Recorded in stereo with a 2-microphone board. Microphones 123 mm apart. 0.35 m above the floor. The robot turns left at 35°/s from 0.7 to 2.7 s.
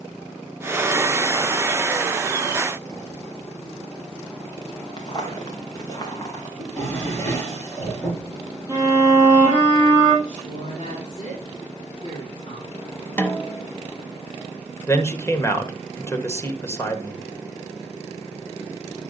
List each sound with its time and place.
5.0 s footsteps: 40° left (ahead or behind), 2 m; by 6.5 s 25° left (ahead or behind), 2.5 m
6.6 s a drawer: 15° left (ahead or behind), 4.5 m
8.7 s a violin: 20° right (ahead or behind), 5.5 m
10.2 s a woman speaking: 45° left (ahead or behind), 2.5 m
13.2 s a snare drum: 15° left (ahead or behind), 0.7 m
14.9 s a man speaking: 20° left (ahead or behind), 1.0 m